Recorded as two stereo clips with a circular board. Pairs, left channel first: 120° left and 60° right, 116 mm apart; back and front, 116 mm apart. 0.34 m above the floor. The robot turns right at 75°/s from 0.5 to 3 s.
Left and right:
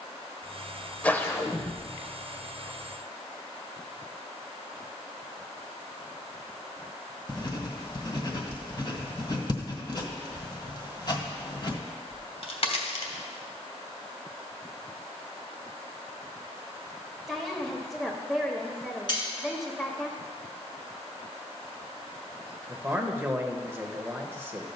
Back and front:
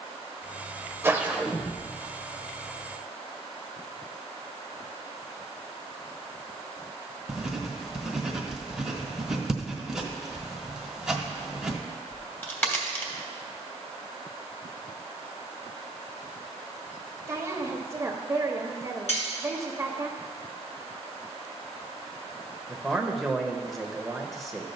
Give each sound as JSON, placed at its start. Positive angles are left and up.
{"t": 1.0, "sound": "a whoosh", "azimuth_deg": 50, "distance_m": 0.8}
{"t": 7.3, "sound": "writing", "azimuth_deg": 85, "distance_m": 1.1}
{"t": 12.1, "sound": "a crack", "azimuth_deg": 110, "distance_m": 1.1}
{"t": 17.3, "sound": "a woman speaking", "azimuth_deg": 30, "distance_m": 1.0}
{"t": 19.1, "sound": "cutlery clinking", "azimuth_deg": 165, "distance_m": 2.5}
{"t": 22.7, "sound": "a man speaking", "azimuth_deg": -90, "distance_m": 0.8}